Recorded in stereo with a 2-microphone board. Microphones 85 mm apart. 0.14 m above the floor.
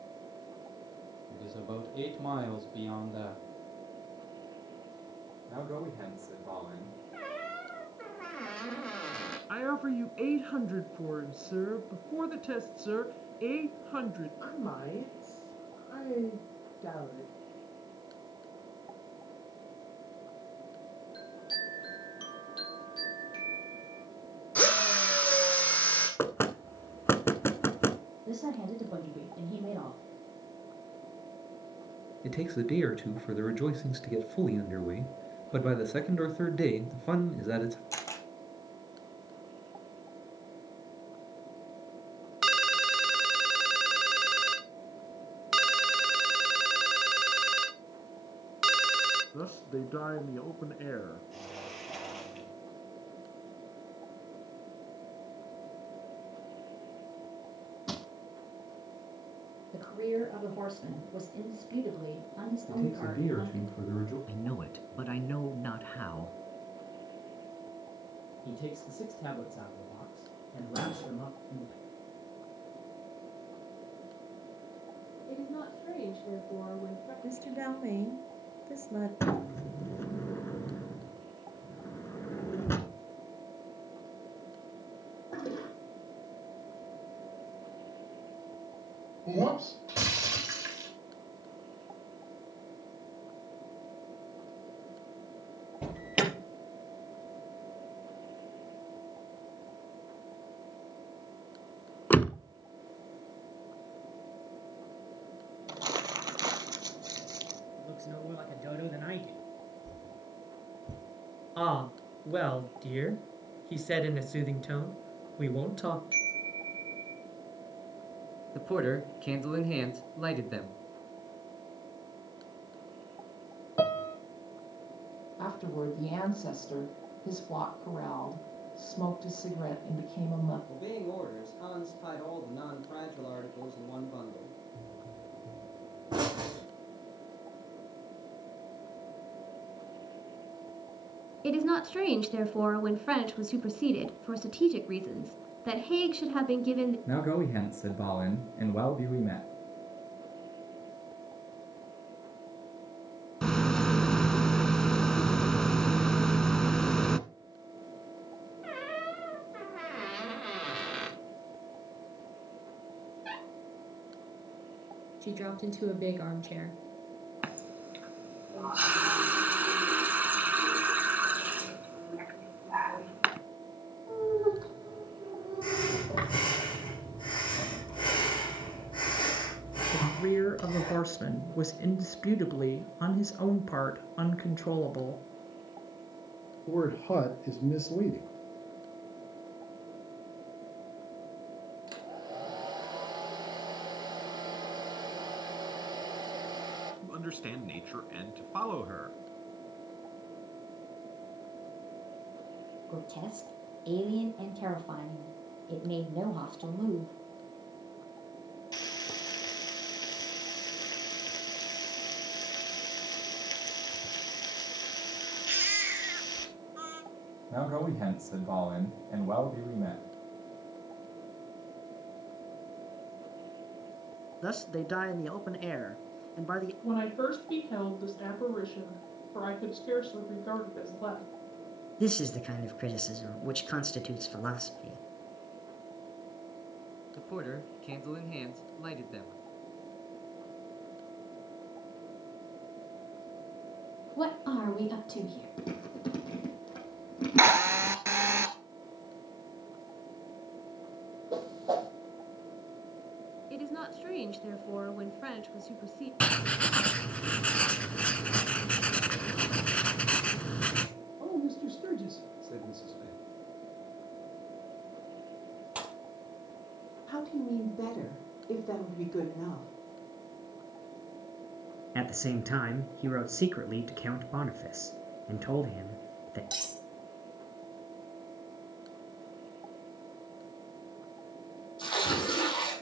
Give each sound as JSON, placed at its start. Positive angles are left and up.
{"t": 1.3, "sound": "a man speaking", "side_deg": -60, "distance_m": 4.0}
{"t": 5.5, "sound": "a man speaking", "side_deg": -35, "distance_m": 7.0}
{"t": 7.1, "sound": "a squeak", "side_deg": 10, "distance_m": 2.5}
{"t": 9.5, "sound": "a woman speaking", "side_deg": -15, "distance_m": 1.1}
{"t": 14.4, "sound": "a woman speaking", "side_deg": 40, "distance_m": 4.0}
{"t": 21.1, "sound": "a chime", "side_deg": 65, "distance_m": 4.0}
{"t": 24.6, "sound": "a drill", "side_deg": 20, "distance_m": 2.5}
{"t": 26.2, "sound": "knocking", "side_deg": 30, "distance_m": 0.8}
{"t": 28.3, "sound": "a woman speaking", "side_deg": -50, "distance_m": 4.5}
{"t": 32.2, "sound": "a man speaking", "side_deg": 0, "distance_m": 1.8}
{"t": 37.9, "sound": "a camera shutter", "side_deg": 40, "distance_m": 1.6}
{"t": 42.4, "sound": "a ringtone", "side_deg": -5, "distance_m": 0.6}
{"t": 49.3, "sound": "a man speaking", "side_deg": 30, "distance_m": 1.2}
{"t": 51.3, "sound": "a sliding door", "side_deg": 0, "distance_m": 3.0}
{"t": 57.9, "sound": "crushing", "side_deg": 0, "distance_m": 0.9}
{"t": 59.7, "sound": "a woman speaking", "side_deg": -60, "distance_m": 3.0}
{"t": 62.7, "sound": "a man speaking", "side_deg": 50, "distance_m": 3.0}
{"t": 64.3, "sound": "a man speaking", "side_deg": 25, "distance_m": 1.2}
{"t": 68.5, "sound": "a man speaking", "side_deg": 60, "distance_m": 3.0}
{"t": 70.7, "sound": "a microwave", "side_deg": -75, "distance_m": 4.5}
{"t": 75.3, "sound": "a woman speaking", "side_deg": 65, "distance_m": 5.0}
{"t": 77.2, "sound": "a woman speaking", "side_deg": -30, "distance_m": 2.0}
{"t": 79.2, "sound": "a sliding door", "side_deg": 30, "distance_m": 1.6}
{"t": 85.3, "sound": "a toilet flushing", "side_deg": 55, "distance_m": 5.0}
{"t": 89.3, "sound": "breaking glass", "side_deg": -35, "distance_m": 7.5}
{"t": 95.8, "sound": "an alarm", "side_deg": -15, "distance_m": 4.0}
{"t": 102.1, "sound": "a door slam", "side_deg": 20, "distance_m": 1.1}
{"t": 105.7, "sound": "crumpling", "side_deg": -55, "distance_m": 0.8}
{"t": 107.8, "sound": "a man speaking", "side_deg": -40, "distance_m": 2.0}
{"t": 109.8, "sound": "a whoosh", "side_deg": -55, "distance_m": 1.2}
{"t": 111.6, "sound": "a woman speaking", "side_deg": 5, "distance_m": 2.5}
{"t": 116.1, "sound": "a chime", "side_deg": -70, "distance_m": 4.5}
{"t": 118.5, "sound": "a man speaking", "side_deg": -10, "distance_m": 1.8}
{"t": 123.8, "sound": "a piano", "side_deg": 35, "distance_m": 1.6}
{"t": 125.4, "sound": "a woman speaking", "side_deg": 70, "distance_m": 5.5}
{"t": 130.7, "sound": "a man speaking", "side_deg": 55, "distance_m": 4.0}
{"t": 134.8, "sound": "a pop", "side_deg": -60, "distance_m": 4.0}
{"t": 141.4, "sound": "a woman speaking", "side_deg": -10, "distance_m": 1.7}
{"t": 147.1, "sound": "a man speaking", "side_deg": 30, "distance_m": 1.8}
{"t": 153.4, "sound": "a rattle", "side_deg": 10, "distance_m": 0.7}
{"t": 158.6, "sound": "a squeak", "side_deg": 0, "distance_m": 3.0}
{"t": 165.2, "sound": "a woman speaking", "side_deg": -40, "distance_m": 1.7}
{"t": 167.4, "sound": "a running tap", "side_deg": -20, "distance_m": 0.7}
{"t": 174.1, "sound": "laughter", "side_deg": -80, "distance_m": 6.0}
{"t": 175.6, "sound": "breathing", "side_deg": 75, "distance_m": 6.0}
{"t": 179.9, "sound": "a woman speaking", "side_deg": 40, "distance_m": 1.8}
{"t": 186.7, "sound": "a man speaking", "side_deg": 35, "distance_m": 2.0}
{"t": 191.9, "sound": "a hair dryer", "side_deg": -60, "distance_m": 2.5}
{"t": 197.0, "sound": "a man speaking", "side_deg": -20, "distance_m": 1.1}
{"t": 202.9, "sound": "a woman speaking", "side_deg": -65, "distance_m": 4.5}
{"t": 208.7, "sound": "frying", "side_deg": 55, "distance_m": 1.3}
{"t": 215.5, "sound": "a baby crying", "side_deg": -25, "distance_m": 1.5}
{"t": 217.5, "sound": "a man speaking", "side_deg": -40, "distance_m": 7.5}
{"t": 224.4, "sound": "a man speaking", "side_deg": 10, "distance_m": 1.1}
{"t": 226.8, "sound": "a woman speaking", "side_deg": 70, "distance_m": 5.0}
{"t": 232.0, "sound": "a man speaking", "side_deg": 10, "distance_m": 1.4}
{"t": 237.2, "sound": "a man speaking", "side_deg": 10, "distance_m": 1.4}
{"t": 244.2, "sound": "a woman speaking", "side_deg": 60, "distance_m": 4.5}
{"t": 245.6, "sound": "chewing", "side_deg": 75, "distance_m": 5.0}
{"t": 247.4, "sound": "a drill", "side_deg": -30, "distance_m": 1.1}
{"t": 251.3, "sound": "a whoosh", "side_deg": -55, "distance_m": 2.0}
{"t": 253.5, "sound": "a woman speaking", "side_deg": 0, "distance_m": 1.3}
{"t": 256.2, "sound": "writing", "side_deg": 15, "distance_m": 0.8}
{"t": 261.2, "sound": "a man speaking", "side_deg": -70, "distance_m": 4.5}
{"t": 265.8, "sound": "a pop", "side_deg": -15, "distance_m": 2.5}
{"t": 267.1, "sound": "a woman speaking", "side_deg": 50, "distance_m": 4.5}
{"t": 271.9, "sound": "a man speaking", "side_deg": -35, "distance_m": 1.4}
{"t": 276.5, "sound": "cutlery clinking", "side_deg": -65, "distance_m": 3.0}
{"t": 281.8, "sound": "tearing paper", "side_deg": 75, "distance_m": 4.5}